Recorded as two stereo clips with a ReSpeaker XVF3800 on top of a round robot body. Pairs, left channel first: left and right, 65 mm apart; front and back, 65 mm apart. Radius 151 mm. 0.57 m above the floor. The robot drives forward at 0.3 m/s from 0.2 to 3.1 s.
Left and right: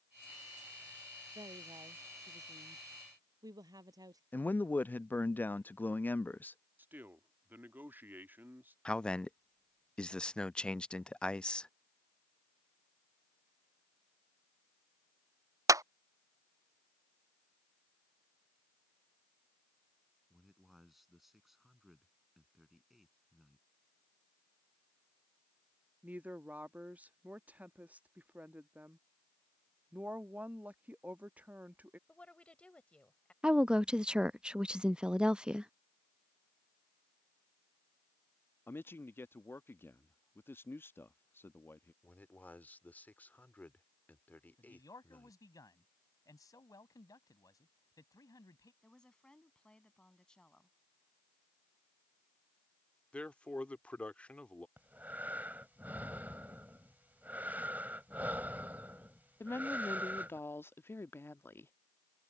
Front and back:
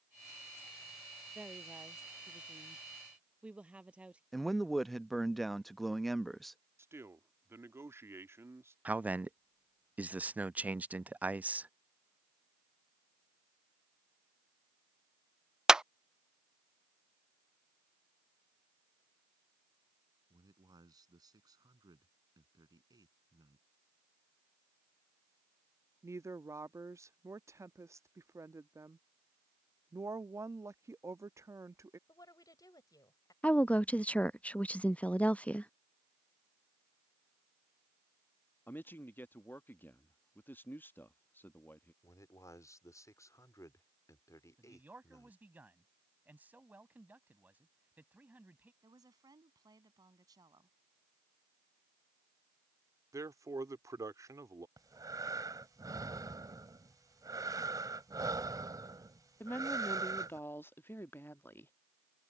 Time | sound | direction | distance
1.4 | a woman speaking | 105° right | ?
4.3 | a man speaking | 85° left | ?
6.8 | a man speaking | 145° right | ?
8.8 | a man speaking | 150° left | ?
15.7 | a clap | 100° right | ?
20.3 | a man speaking | 175° right | ?
26.0 | a woman speaking | 150° right | ?
32.1 | a woman speaking | 20° left | ?
33.4 | a woman speaking | 35° right | ?
38.7 | a man speaking | 50° left | ?
42.0 | a man speaking | 30° left | ?
44.6 | a man speaking | 115° left | ?
48.8 | a woman speaking | 170° left | ?
53.1 | a man speaking | 160° left | ?
54.8 | breathing | 155° right | ?
59.4 | a woman speaking | 50° left | ?